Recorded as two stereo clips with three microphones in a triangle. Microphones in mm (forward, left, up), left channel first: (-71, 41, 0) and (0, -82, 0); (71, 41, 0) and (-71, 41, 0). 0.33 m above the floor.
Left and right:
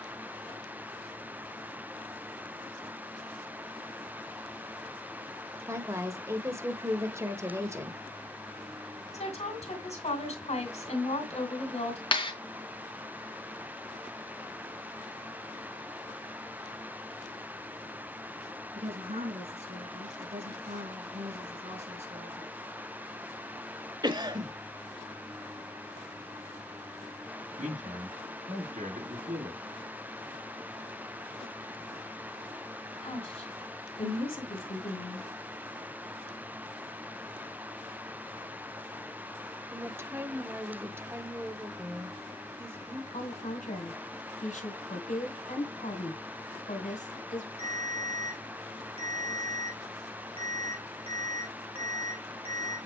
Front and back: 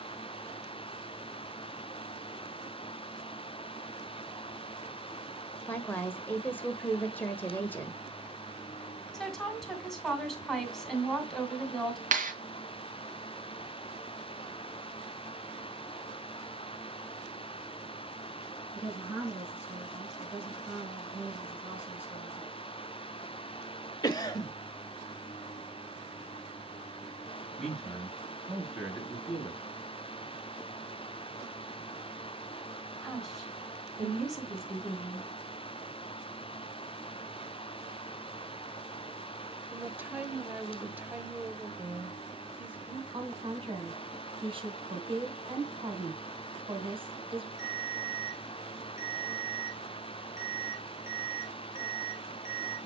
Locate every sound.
5.7 s a woman speaking: 50° right, 1.3 m
9.1 s a woman speaking: 85° left, 3 m
12.1 s a clap: 170° left, 2.5 m
18.8 s a woman speaking: 100° right, 5.5 m
24.0 s a cough: 35° right, 1.3 m
27.6 s a man speaking: 90° right, 6 m
33.0 s a woman speaking: 85° left, 2.5 m
39.7 s a woman speaking: 120° right, 0.9 m
43.1 s a woman speaking: 135° left, 2 m
47.6 s a ringtone: 110° right, 6 m